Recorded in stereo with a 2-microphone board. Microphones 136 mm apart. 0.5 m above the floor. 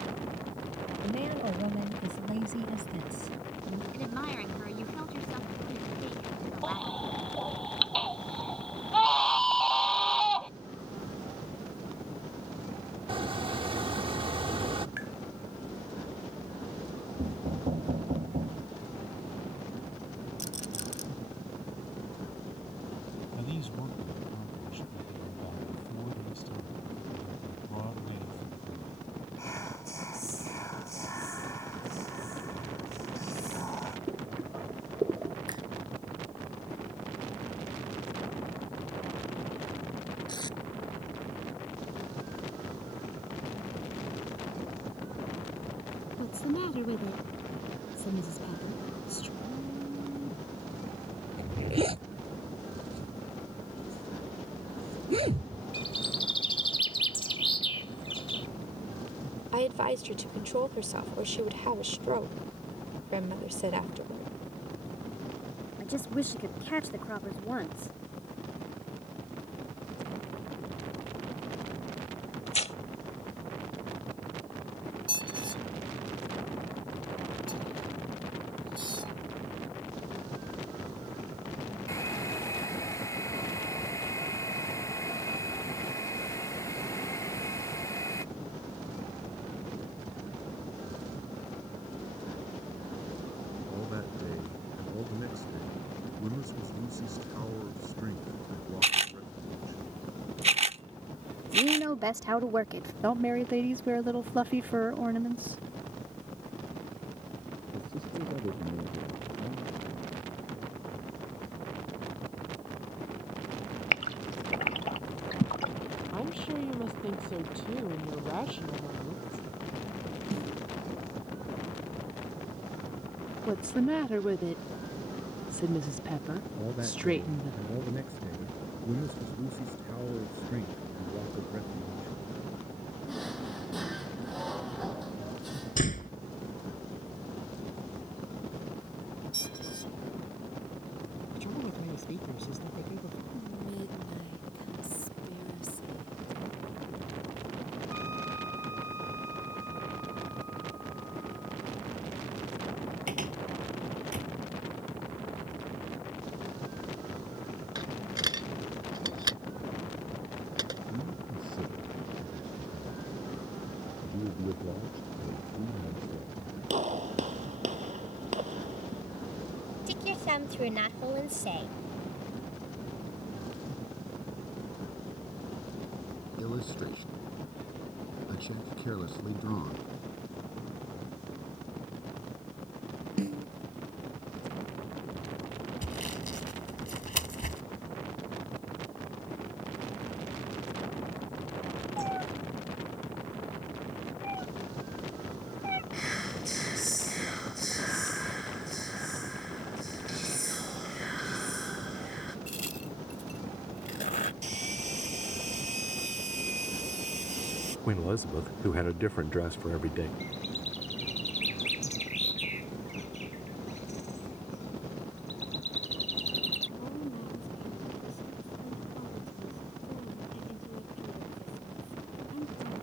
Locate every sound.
1.0 s a woman speaking: 65° right (ahead or behind); by 3.8 s 75° right (ahead or behind)
3.9 s a woman speaking: 10° left (ahead or behind)
6.6 s a baby crying: 5° left (ahead or behind)
13.1 s a squeak: 40° right (ahead or behind)
15.0 s tapping: 15° right (ahead or behind)
17.2 s knocking: 70° right (ahead or behind)
20.4 s a rattle: 55° left (ahead or behind)
23.4 s a man speaking: 50° left (ahead or behind)
29.4 s whispering: 25° left (ahead or behind)
34.1 s boiling: 20° right (ahead or behind)
35.5 s a finger snap: 30° right (ahead or behind)
40.3 s tape being pulled: 35° left (ahead or behind)
46.2 s a woman speaking: 50° left (ahead or behind)
49.4 s a phone buzzing: 15° right (ahead or behind)
51.4 s a zipper: 45° right (ahead or behind)
55.7 s a bird: 40° left (ahead or behind)
59.5 s a woman speaking: 55° right (ahead or behind)
65.8 s a woman speaking: 15° left (ahead or behind)
72.5 s tearing paper: 50° left (ahead or behind)
75.1 s a squeak: 35° right (ahead or behind)
81.9 s a hair dryer: 25° left (ahead or behind)
93.7 s a man speaking: 25° right (ahead or behind)
98.8 s a camera shutter: 50° right (ahead or behind)
101.5 s a woman speaking: 25° right (ahead or behind)
103.0 s a woman speaking: 10° right (ahead or behind)
107.7 s a man speaking: 35° right (ahead or behind)
113.9 s a gasp: 60° left (ahead or behind)
116.1 s a woman speaking: 5° right (ahead or behind)
120.3 s a snare drum: 50° right (ahead or behind)
123.5 s a woman speaking: 10° right (ahead or behind)
126.6 s a man speaking: 15° right (ahead or behind)
133.1 s a drawer: centre (ahead or behind)
135.8 s a door slam: 80° left
139.3 s a squeak: 35° left (ahead or behind)
141.3 s a man speaking: 60° left (ahead or behind)
143.3 s whispering: 35° left (ahead or behind)
147.9 s a trumpet: 20° right (ahead or behind)
153.1 s a cupboard door: 90° right
157.8 s a dropped coin: 30° right (ahead or behind)
160.9 s a man speaking: 35° right (ahead or behind)
166.7 s a gunshot: 60° right (ahead or behind)
169.9 s a woman speaking: 70° right (ahead or behind)
176.4 s a man speaking: 35° left (ahead or behind)
183.2 s a snare drum: 80° right
185.8 s sawing: 80° left
192.0 s a cat meowing: 20° right (ahead or behind)
195.9 s whispering: centre (ahead or behind)
202.5 s a crack: 70° left (ahead or behind)
204.4 s sawing: 65° right (ahead or behind)
207.9 s a man speaking: 15° left (ahead or behind)
210.2 s a bird: 60° left (ahead or behind)
216.8 s a woman speaking: 55° left (ahead or behind)